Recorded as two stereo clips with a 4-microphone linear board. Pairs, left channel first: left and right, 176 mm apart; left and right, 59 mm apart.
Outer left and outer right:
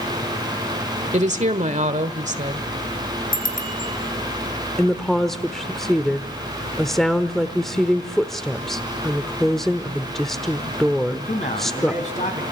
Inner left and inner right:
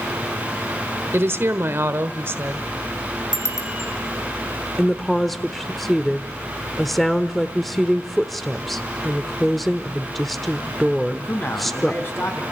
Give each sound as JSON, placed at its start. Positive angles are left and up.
{"t": 1.1, "sound": "a woman speaking", "side_deg": -40, "distance_m": 1.3}
{"t": 3.3, "sound": "a bicycle bell", "side_deg": 50, "distance_m": 4.5}
{"t": 4.8, "sound": "a woman speaking", "side_deg": 0, "distance_m": 1.0}
{"t": 11.1, "sound": "a man speaking", "side_deg": 40, "distance_m": 4.5}